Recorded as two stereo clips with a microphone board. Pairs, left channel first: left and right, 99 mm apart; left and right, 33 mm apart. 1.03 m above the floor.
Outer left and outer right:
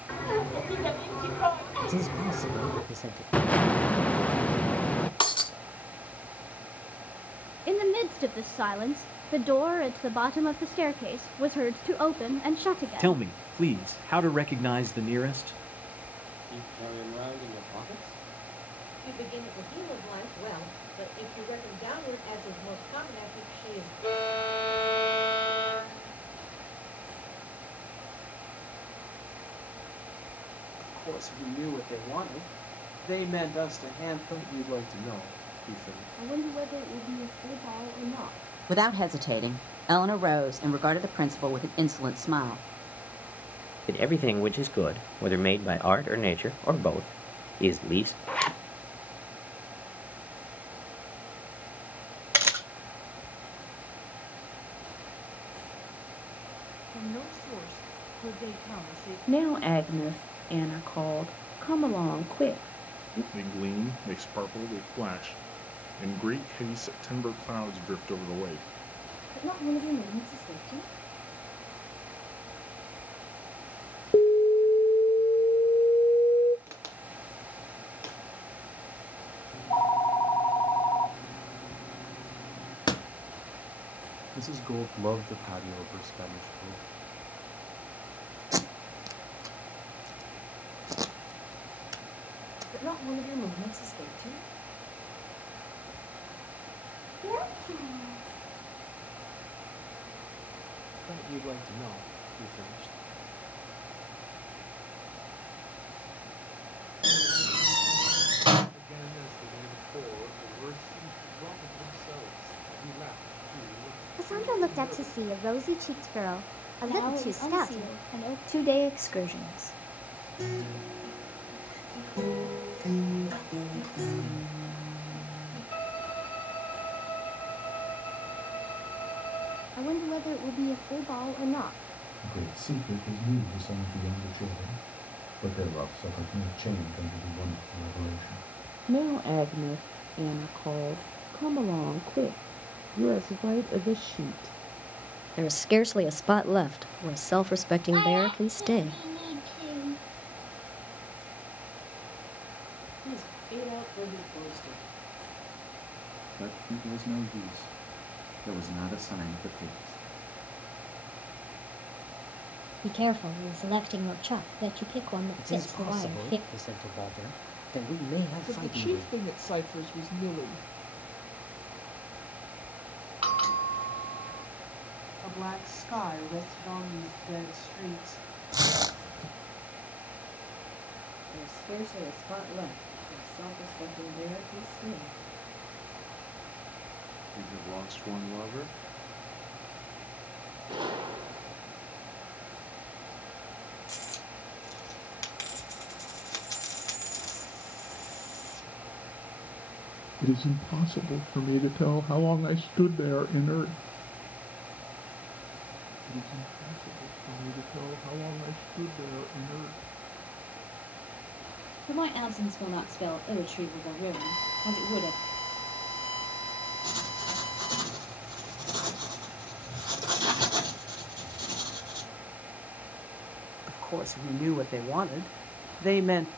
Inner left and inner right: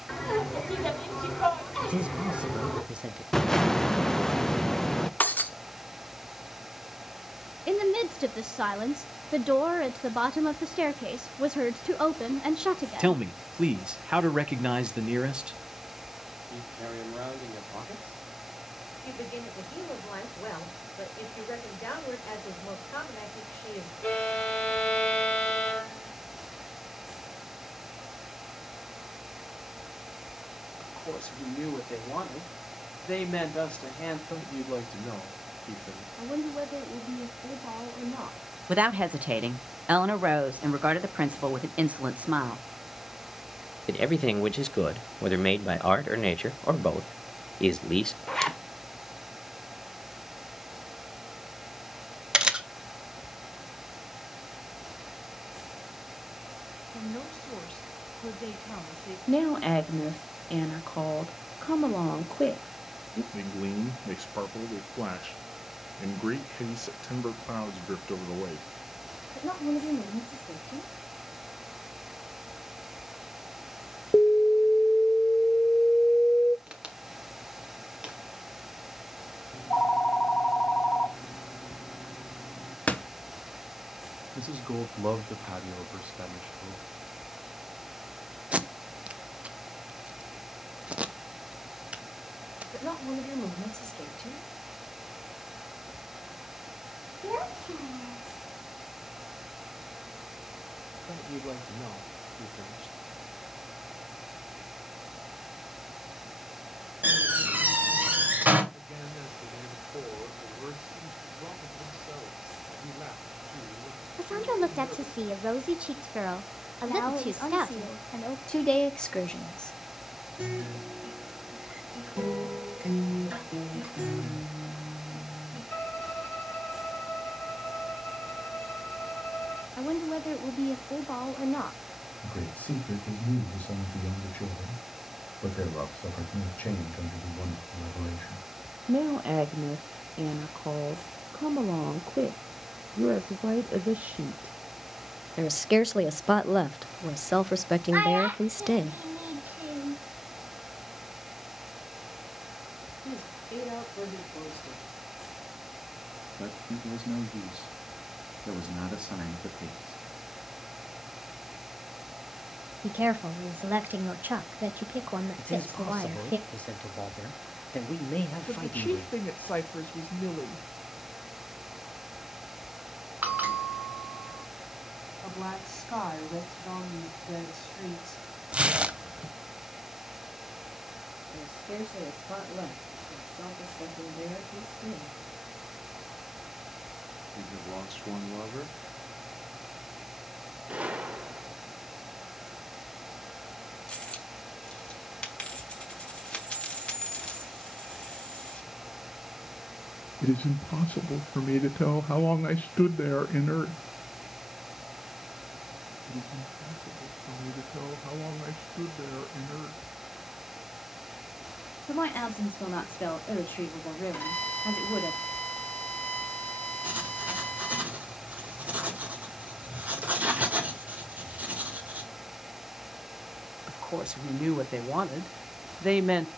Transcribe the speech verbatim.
It is possible, he said. In the midst of this silence, the door at the bottom of the staircase was heard to open and shut again. Tell me, please, how to recognize the nearest? You carry them around in your pocket? You begin at the heel of life, well, but if you reckon downward as is most common, I think she is. Of course, we knew what they wanted. They meant us to hand them. You'd like to know, he finished. I wonder whether it will be a full ball or not. Without hesitating, Eleanor rose and regarded the principal with an insolent smile. That everything which is good, whether made by art or nature, or both, is least... From no source could they come if they... Now, Agnes, Anna called. Come along, quick. You... They gleam, they sparkle, they flash. In great haste, timber clouds drift over the lake. But not one of your movements escaped you? Missus Gould loved the patio of her Spanish house. But not one of your movements escaped you? Your turn. Thought you'd like to know, he finished. Again, as the day before, the word seemed to drop of himself, and he laughed too. Cassandra looked up to see a rosy-cheeked girl, a little too stout. Two-day excursions. I wonder whether it will be a full ball or not. The great sea turtles knew some of the younger children, but their love suffered no change under the wonderful revelation. Now, Agnes, Anna called. Come along, quick. You're as white as a sheet. There is scarcely a spot left where a self-respecting bear can stay. He's paid out for his boasting. But it was no use. There was not a sign of the pigs. Be careful in selecting your chuck that you pick one that it fits the wire. It is possible, he said to Walter, that we may have but frightened you. The chief thing at Cypher's was Millie. A black sky rested on these dead streets. There is scarcely a spot left where a self-respecting bear can stay. You have lost one lover? It is impossible for me to tell how long I stood there inert. It is impossible for me to tell how long I stood there inert. But my absence will not spell irretrievable ruin, as it would have. Of course, we knew what they wanted. They meant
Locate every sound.
0.1 s laughter: 15° left (ahead or behind), 3.5 m
1.8 s a man speaking: 30° right (ahead or behind), 0.8 m
3.3 s an explosion: 15° left (ahead or behind), 0.6 m
5.2 s breaking glass: 55° left (ahead or behind), 1.2 m
7.7 s a woman speaking: 20° right (ahead or behind), 0.6 m
13.0 s a man speaking: 20° right (ahead or behind), 0.9 m
16.5 s a man speaking: 60° right (ahead or behind), 2.5 m
18.9 s a woman speaking: 70° left (ahead or behind), 4 m
24.0 s a violin: 45° left (ahead or behind), 4 m
30.8 s a woman speaking: 35° left (ahead or behind), 2.5 m
34.3 s a man speaking: 30° left (ahead or behind), 2 m
36.2 s a woman speaking: 40° right (ahead or behind), 2.0 m
38.7 s a woman speaking: 40° right (ahead or behind), 0.9 m
43.9 s a man speaking: 20° left (ahead or behind), 0.6 m
48.3 s a zipper: 10° left (ahead or behind), 1.2 m
52.3 s a camera shutter: 25° right (ahead or behind), 1.4 m
56.9 s a woman speaking: 25° left (ahead or behind), 1.7 m
59.3 s a woman speaking: 15° left (ahead or behind), 1.6 m
63.3 s a man speaking: 5° right (ahead or behind), 0.8 m
69.3 s a woman speaking: 60° left (ahead or behind), 2 m
74.1 s an alarm: 65° left (ahead or behind), 0.7 m
76.7 s a crack: 30° right (ahead or behind), 2.5 m
79.5 s a phone ringing: 40° left (ahead or behind), 1.3 m
82.9 s a door slam: 45° left (ahead or behind), 1.2 m
84.3 s a man speaking: 35° right (ahead or behind), 1.5 m
88.5 s tape being pulled: 35° right (ahead or behind), 0.9 m
92.7 s a woman speaking: 25° left (ahead or behind), 2 m
97.2 s a child speaking: 25° right (ahead or behind), 1.6 m
101.1 s a man speaking: 10° right (ahead or behind), 1.7 m
107.0 s a door slam: 55° right (ahead or behind), 3 m
108.7 s a man speaking: 25° right (ahead or behind), 3 m
114.2 s a woman speaking: 30° right (ahead or behind), 0.8 m
116.9 s a woman speaking: 80° left, 1.3 m
118.5 s a woman speaking: 25° left (ahead or behind), 1.7 m
120.4 s a guitar: 35° right (ahead or behind), 3 m
125.7 s a violin: 75° left (ahead or behind), 4 m
129.8 s a woman speaking: 35° left (ahead or behind), 1.7 m
132.2 s a man speaking: 50° left (ahead or behind), 2 m
138.9 s a woman speaking: 45° right (ahead or behind), 0.7 m
145.4 s a woman speaking: centre (ahead or behind), 0.6 m
147.9 s a child speaking: 60° right (ahead or behind), 1.2 m
153.1 s a woman speaking: 75° left (ahead or behind), 2.5 m
156.4 s a man speaking: 25° right (ahead or behind), 1.5 m
162.8 s a woman speaking: 65° right (ahead or behind), 1.3 m
165.4 s a man speaking: 40° left (ahead or behind), 1.4 m
168.5 s a woman speaking: 65° left (ahead or behind), 1.6 m
173.2 s a bell: 70° right (ahead or behind), 3 m
175.2 s a woman speaking: 10° left (ahead or behind), 3 m
178.5 s tearing paper: 40° right (ahead or behind), 1.0 m
181.3 s a woman speaking: 20° right (ahead or behind), 2 m
187.3 s a man speaking: centre (ahead or behind), 2.0 m
190.7 s a gunshot: 50° right (ahead or behind), 1.1 m
193.9 s a dropped coin: 35° left (ahead or behind), 3.5 m
200.2 s a man speaking: 50° left (ahead or behind), 0.6 m
206.1 s a man speaking: 60° right (ahead or behind), 1.0 m
211.9 s a woman speaking: 80° left, 2.5 m
214.1 s a violin: 70° left (ahead or behind), 3 m
216.8 s writing: 45° right (ahead or behind), 3 m
223.7 s a woman speaking: 25° right (ahead or behind), 1.0 m